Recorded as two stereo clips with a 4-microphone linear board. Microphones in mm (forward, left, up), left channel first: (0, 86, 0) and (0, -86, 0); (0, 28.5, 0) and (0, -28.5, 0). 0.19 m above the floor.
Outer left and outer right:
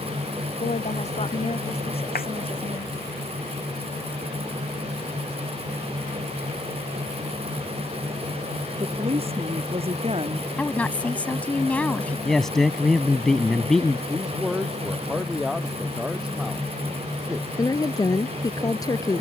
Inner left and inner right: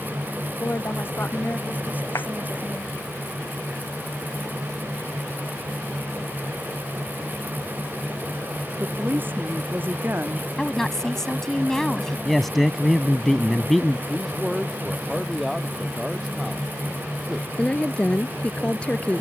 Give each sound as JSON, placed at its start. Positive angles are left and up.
{"t": 0.6, "sound": "a woman speaking", "side_deg": 40}
{"t": 2.1, "sound": "a clap", "side_deg": 65}
{"t": 8.8, "sound": "a woman speaking", "side_deg": -35}
{"t": 10.6, "sound": "a woman speaking", "side_deg": 10}
{"t": 12.2, "sound": "a man speaking", "side_deg": 5}
{"t": 14.1, "sound": "a man speaking", "side_deg": -5}
{"t": 17.6, "sound": "a woman speaking", "side_deg": 20}